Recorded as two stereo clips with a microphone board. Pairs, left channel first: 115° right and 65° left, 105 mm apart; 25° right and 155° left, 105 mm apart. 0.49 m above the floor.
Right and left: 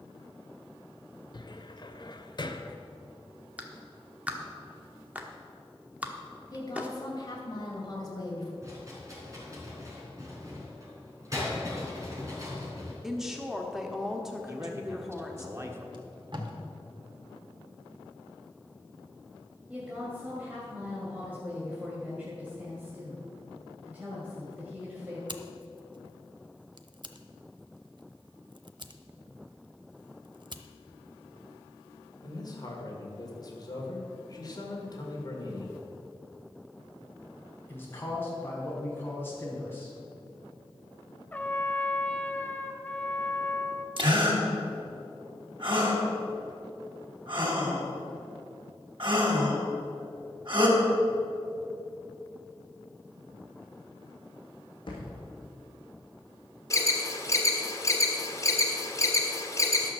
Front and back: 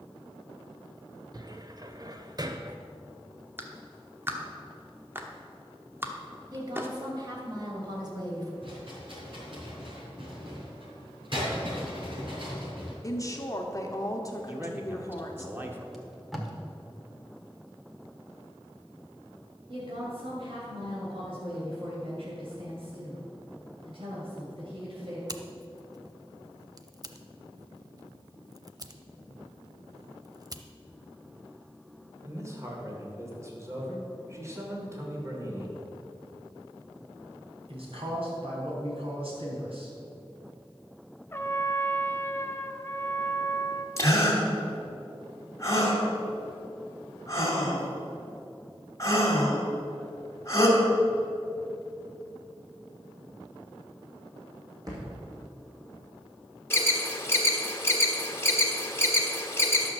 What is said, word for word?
He'd gone some half mile upon his way before. In short, they all took her to their hearts. He had gone some half mile upon his way before he ventured to stand still and tell himself that he had failed. When this heartbreaking business was over, she summoned Tony Bernini. It is caused by what we call a stimulus.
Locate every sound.
1.3 s a cupboard door: 155° right, 0.7 m
3.6 s a clap: 125° left, 1.1 m
6.5 s a woman speaking: 160° right, 3 m
8.6 s a rattle: 125° left, 3.5 m
13.0 s a woman speaking: 15° right, 1.2 m
14.5 s a man speaking: 110° left, 1.3 m
15.9 s tape being pulled: 70° left, 1.3 m
19.7 s a woman speaking: 140° left, 2.5 m
25.3 s scissors: 110° left, 0.6 m
32.2 s a man speaking: 150° right, 2 m
37.7 s a man speaking: straight behind, 3.5 m
41.3 s a trumpet: 60° right, 0.7 m
44.0 s a gasp: 35° left, 2.5 m
54.9 s a thud: 150° right, 3 m
56.7 s an alarm: 75° right, 1.3 m